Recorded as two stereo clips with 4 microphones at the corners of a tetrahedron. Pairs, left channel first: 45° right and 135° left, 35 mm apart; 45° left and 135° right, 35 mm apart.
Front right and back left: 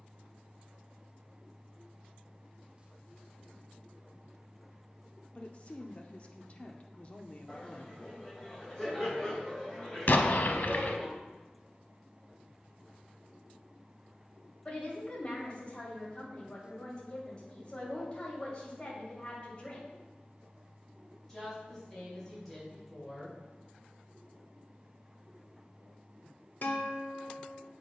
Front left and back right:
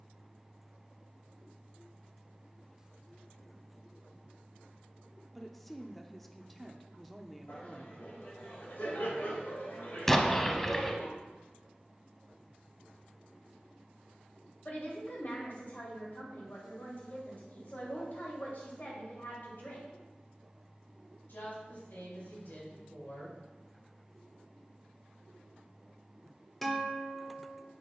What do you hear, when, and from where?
5.3 s a woman speaking: 40° right, 0.7 m
7.5 s laughter: 30° left, 2.5 m
10.1 s an explosion: 35° right, 0.6 m
14.7 s a woman speaking: 15° left, 2 m
21.3 s a woman speaking: 35° left, 4 m
26.6 s a guitar: 40° right, 1.0 m